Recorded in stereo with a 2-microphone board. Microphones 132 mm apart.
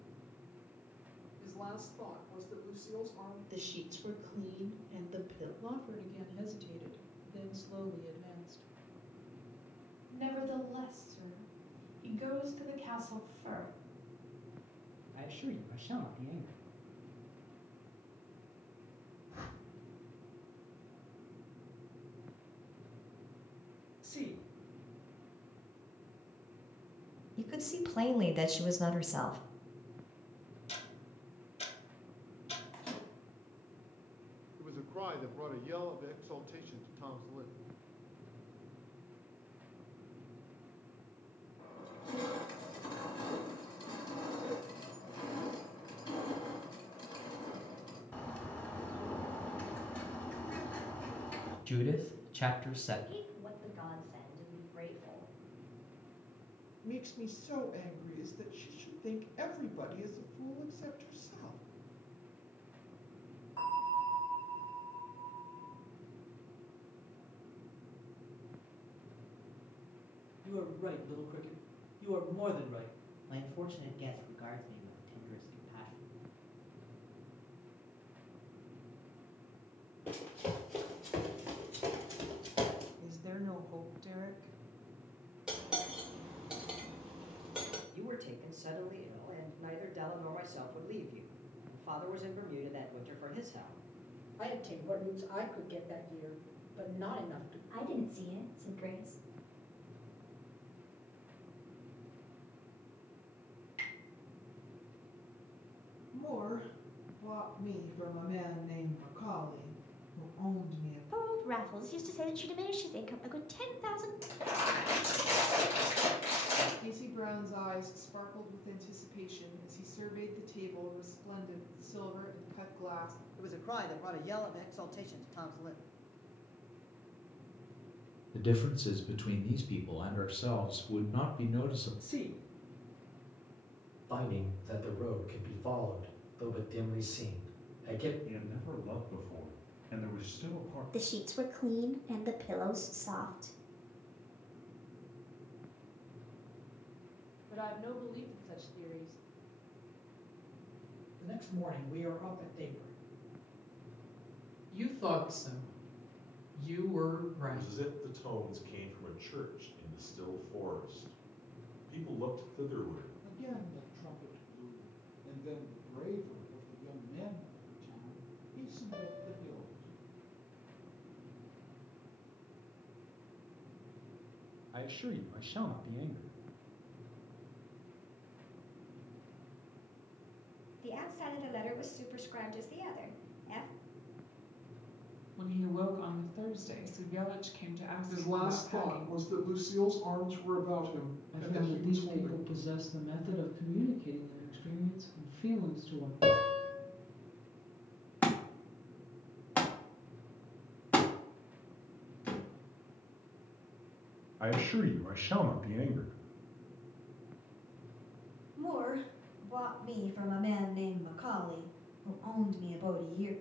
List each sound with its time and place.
1.4 s a woman speaking: 10° left (ahead or behind), 1.7 m
3.5 s a woman speaking: 60° right (ahead or behind), 1.1 m
5.6 s a woman speaking: centre (ahead or behind), 1.0 m
10.1 s a woman speaking: 55° right (ahead or behind), 1.2 m
15.2 s a man speaking: 80° right, 0.8 m
19.3 s a whoosh: 20° right (ahead or behind), 1.0 m
24.0 s a man speaking: 25° left (ahead or behind), 1.8 m
27.4 s a woman speaking: 5° right (ahead or behind), 0.7 m
30.7 s ticking: 50° left (ahead or behind), 0.7 m
32.7 s a microwave: 5° left (ahead or behind), 1.4 m
34.6 s a man speaking: 15° right (ahead or behind), 0.5 m
41.6 s crushing: 30° left (ahead or behind), 1.4 m
48.1 s a bird: 10° left (ahead or behind), 0.8 m
51.7 s a man speaking: 10° left (ahead or behind), 0.8 m
53.1 s a woman speaking: 10° left (ahead or behind), 2.5 m
56.8 s a woman speaking: 65° left (ahead or behind), 0.8 m
63.6 s a bell: 35° left (ahead or behind), 2 m
70.4 s a man speaking: 35° left (ahead or behind), 1.9 m
73.3 s a man speaking: 40° left (ahead or behind), 1.4 m
80.1 s running footsteps: 15° left (ahead or behind), 2 m; by 82.9 s 40° right (ahead or behind), 1.8 m
83.0 s a woman speaking: 30° right (ahead or behind), 0.6 m
85.5 s cutlery clinking: 5° right (ahead or behind), 1.0 m
87.9 s a man speaking: 65° right (ahead or behind), 0.8 m
94.4 s a woman speaking: 20° left (ahead or behind), 2 m
97.7 s a woman speaking: 20° left (ahead or behind), 2 m
103.8 s tapping: 45° left (ahead or behind), 2.5 m
106.1 s a woman speaking: 55° left (ahead or behind), 1.3 m
111.1 s a woman speaking: 5° left (ahead or behind), 0.8 m
114.2 s crumpling: 45° left (ahead or behind), 2.5 m
116.8 s a woman speaking: 45° left (ahead or behind), 1.4 m
123.4 s a man speaking: 25° left (ahead or behind), 0.7 m
128.3 s a man speaking: 40° left (ahead or behind), 0.7 m
132.0 s a man speaking: 40° left (ahead or behind), 1.9 m
134.1 s a man speaking: 30° left (ahead or behind), 2 m
138.2 s a man speaking: 50° left (ahead or behind), 1.1 m
140.9 s a woman speaking: 20° right (ahead or behind), 0.9 m
147.5 s a woman speaking: 30° left (ahead or behind), 0.7 m
151.2 s a man speaking: 20° left (ahead or behind), 2.0 m
154.7 s a woman speaking: 5° left (ahead or behind), 1.8 m
157.4 s a man speaking: 25° left (ahead or behind), 1.8 m
163.2 s a woman speaking: 50° left (ahead or behind), 2 m
168.9 s a piano: 20° right (ahead or behind), 0.9 m
174.7 s a man speaking: 35° right (ahead or behind), 0.5 m
180.8 s a woman speaking: 60° left (ahead or behind), 0.9 m
185.4 s a woman speaking: 45° left (ahead or behind), 1.2 m
188.1 s a woman speaking: 40° left (ahead or behind), 2.5 m
191.3 s a woman speaking: 45° left (ahead or behind), 2 m
196.2 s a piano: 45° right (ahead or behind), 0.7 m
198.2 s a thud: 10° left (ahead or behind), 0.8 m
204.4 s a man speaking: 20° right (ahead or behind), 0.8 m
208.6 s a woman speaking: 40° right (ahead or behind), 1.2 m